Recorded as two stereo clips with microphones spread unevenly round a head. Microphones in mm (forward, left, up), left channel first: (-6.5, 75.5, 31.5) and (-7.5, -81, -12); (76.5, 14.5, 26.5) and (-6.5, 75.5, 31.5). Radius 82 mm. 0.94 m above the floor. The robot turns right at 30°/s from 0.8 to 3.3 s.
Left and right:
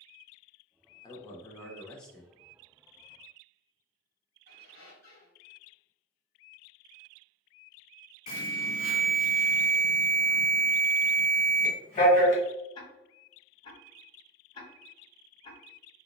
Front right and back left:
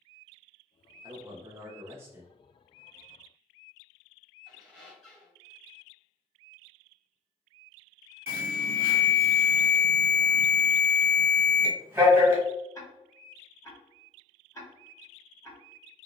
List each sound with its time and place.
1.0 s a man speaking: 165° left, 0.7 m; by 2.3 s 155° right, 0.7 m
4.5 s a squeak: 50° left, 1.1 m
8.3 s an alarm: 100° left, 1.5 m
12.8 s ticking: 25° left, 1.0 m